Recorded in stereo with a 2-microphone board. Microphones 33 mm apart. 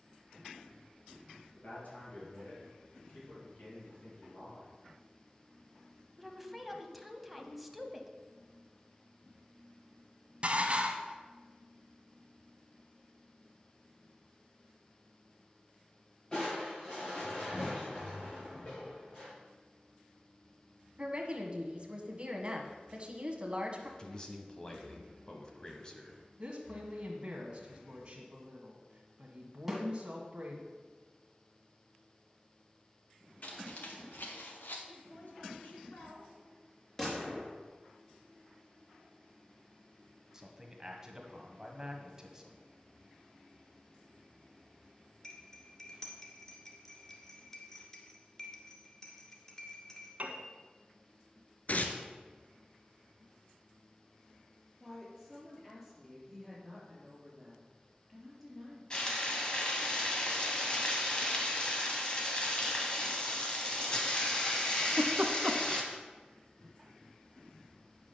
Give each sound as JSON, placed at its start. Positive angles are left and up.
{"t": 1.5, "sound": "a man speaking", "side_deg": 55, "distance_m": 5.0}
{"t": 6.2, "sound": "a woman speaking", "side_deg": -5, "distance_m": 1.0}
{"t": 10.4, "sound": "dishes clattering", "side_deg": -40, "distance_m": 0.9}
{"t": 16.3, "sound": "crushing", "side_deg": 30, "distance_m": 4.5}
{"t": 21.0, "sound": "a woman speaking", "side_deg": -40, "distance_m": 1.3}
{"t": 24.0, "sound": "a man speaking", "side_deg": 25, "distance_m": 1.3}
{"t": 26.4, "sound": "a woman speaking", "side_deg": -30, "distance_m": 1.5}
{"t": 29.7, "sound": "a snare drum", "side_deg": -5, "distance_m": 1.7}
{"t": 33.4, "sound": "footsteps", "side_deg": 55, "distance_m": 2.5}
{"t": 34.9, "sound": "a woman speaking", "side_deg": 60, "distance_m": 2.5}
{"t": 37.0, "sound": "a gunshot", "side_deg": 15, "distance_m": 4.5}
{"t": 40.3, "sound": "a man speaking", "side_deg": -20, "distance_m": 1.4}
{"t": 45.2, "sound": "cutlery clinking", "side_deg": 15, "distance_m": 1.8}
{"t": 50.2, "sound": "a piano", "side_deg": -50, "distance_m": 1.2}
{"t": 51.7, "sound": "tearing paper", "side_deg": 55, "distance_m": 1.0}
{"t": 54.8, "sound": "a woman speaking", "side_deg": 5, "distance_m": 3.5}
{"t": 58.9, "sound": "frying", "side_deg": 25, "distance_m": 1.8}
{"t": 64.8, "sound": "a giggle", "side_deg": -40, "distance_m": 0.7}